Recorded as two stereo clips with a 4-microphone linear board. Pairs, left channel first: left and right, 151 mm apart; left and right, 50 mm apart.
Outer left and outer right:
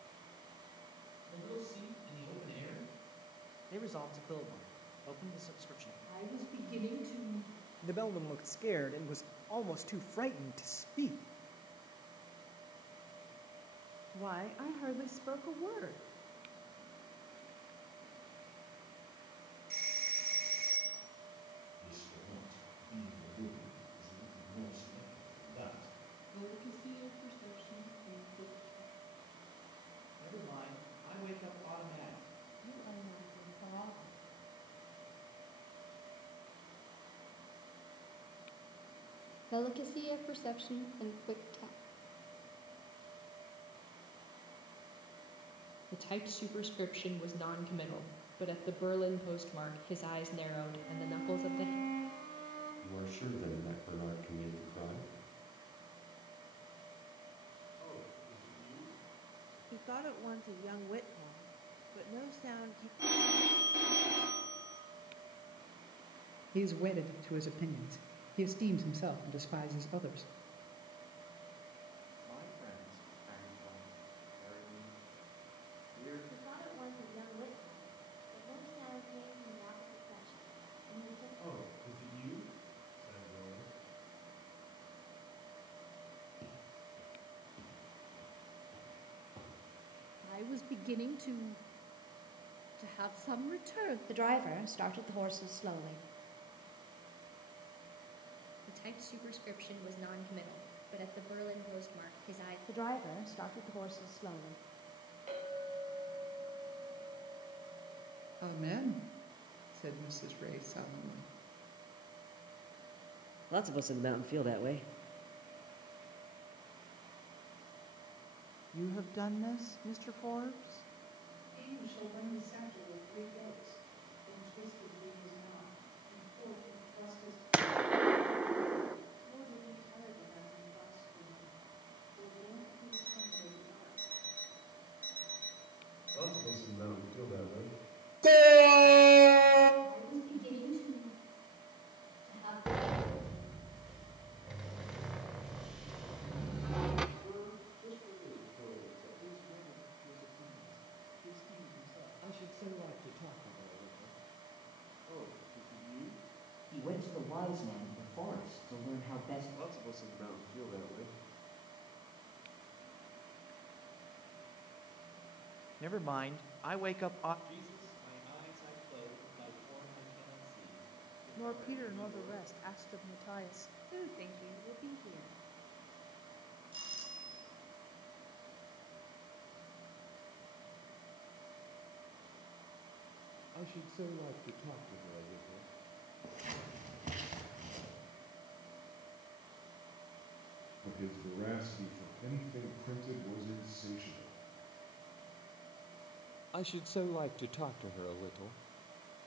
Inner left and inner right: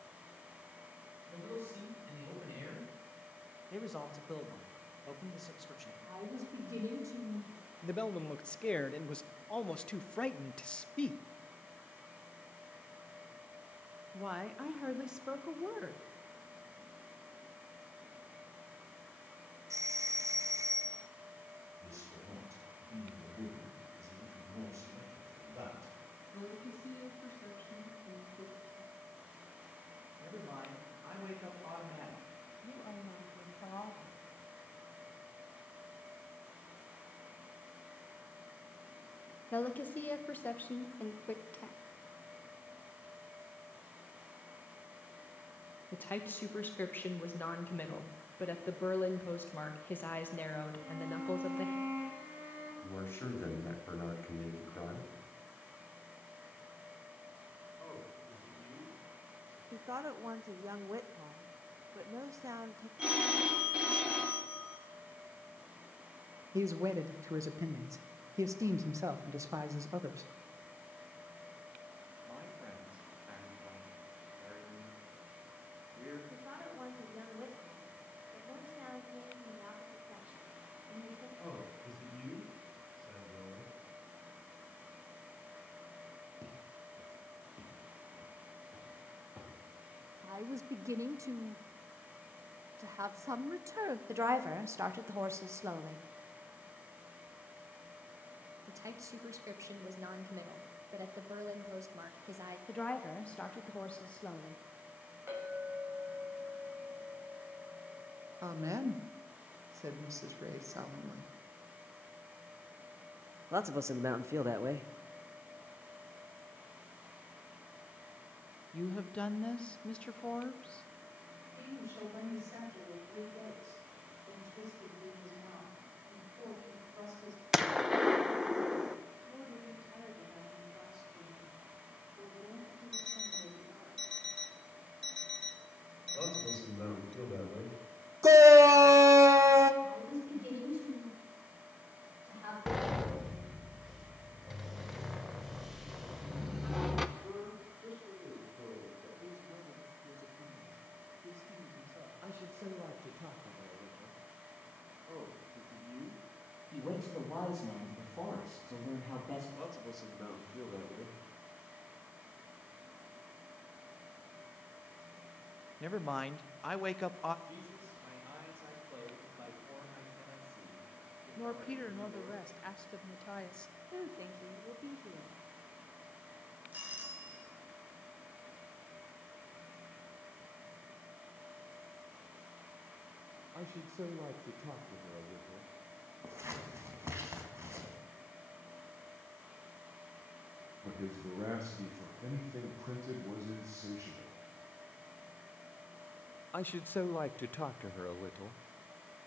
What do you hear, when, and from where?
1.3 s a man speaking: 45° right (ahead or behind), 8 m
3.7 s a man speaking: centre (ahead or behind), 1.9 m
6.0 s a woman speaking: 70° right (ahead or behind), 4 m
7.8 s a man speaking: 15° left (ahead or behind), 0.8 m
14.1 s a woman speaking: 15° right (ahead or behind), 1.3 m
19.7 s a doorbell: 75° right (ahead or behind), 0.6 m
21.8 s a man speaking: 65° right (ahead or behind), 7 m
26.3 s a woman speaking: 40° left (ahead or behind), 4 m
30.2 s a man speaking: 50° right (ahead or behind), 3.5 m
32.6 s a woman speaking: 75° left (ahead or behind), 2 m
39.5 s a woman speaking: 30° left (ahead or behind), 1.4 m
45.9 s a woman speaking: 35° left (ahead or behind), 1.7 m
50.8 s a violin: 60° right (ahead or behind), 6 m
52.8 s a man speaking: 45° left (ahead or behind), 3.5 m
57.8 s a man speaking: 35° left (ahead or behind), 4 m
59.7 s a woman speaking: 75° right (ahead or behind), 0.7 m
63.0 s a phone ringing: 20° right (ahead or behind), 3.5 m
66.5 s a man speaking: 75° right (ahead or behind), 1.3 m
72.2 s a man speaking: 25° right (ahead or behind), 3 m
76.3 s a woman speaking: 30° right (ahead or behind), 3.5 m
81.4 s a man speaking: 5° left (ahead or behind), 7.5 m
86.4 s footsteps: 60° right (ahead or behind), 4 m; by 90.0 s 35° right (ahead or behind), 7.5 m
90.2 s a woman speaking: 75° right (ahead or behind), 0.8 m
94.1 s a woman speaking: 60° right (ahead or behind), 1.2 m
98.7 s a woman speaking: 75° right (ahead or behind), 1.6 m
102.7 s a woman speaking: 25° left (ahead or behind), 1.0 m
105.3 s a clink: 50° right (ahead or behind), 7 m
108.4 s a woman speaking: 75° right (ahead or behind), 1.5 m
113.5 s a man speaking: 60° right (ahead or behind), 0.9 m
118.7 s a woman speaking: 20° left (ahead or behind), 0.8 m
121.5 s a woman speaking: 70° right (ahead or behind), 9.5 m
127.5 s a gunshot: 10° right (ahead or behind), 0.9 m
129.3 s a woman speaking: 20° right (ahead or behind), 4.5 m
132.9 s an alarm clock: 10° left (ahead or behind), 1.2 m
136.1 s a man speaking: 10° left (ahead or behind), 7 m
138.2 s a shout: 70° right (ahead or behind), 1.5 m
139.8 s a woman speaking: 40° right (ahead or behind), 10 m
142.7 s a sliding door: 5° right (ahead or behind), 1.0 m
147.2 s a man speaking: 30° right (ahead or behind), 6.5 m
149.2 s a man speaking: 55° right (ahead or behind), 3.5 m
152.2 s a man speaking: 50° right (ahead or behind), 1.7 m
155.1 s a man speaking: 45° right (ahead or behind), 2 m
156.7 s a man speaking: 5° left (ahead or behind), 3.5 m
159.6 s a man speaking: 5° left (ahead or behind), 3.5 m
165.8 s a man speaking: 10° left (ahead or behind), 0.8 m
167.4 s a man speaking: 45° right (ahead or behind), 3.5 m
171.4 s a woman speaking: 20° left (ahead or behind), 0.8 m
173.9 s a woman speaking: 80° right, 1.3 m
176.7 s a doorbell: 35° right (ahead or behind), 2 m
183.5 s a man speaking: 65° right (ahead or behind), 1.0 m
186.2 s scissors: 55° right (ahead or behind), 2.5 m
190.8 s a man speaking: 70° right (ahead or behind), 1.7 m
196.5 s a man speaking: 40° left (ahead or behind), 0.6 m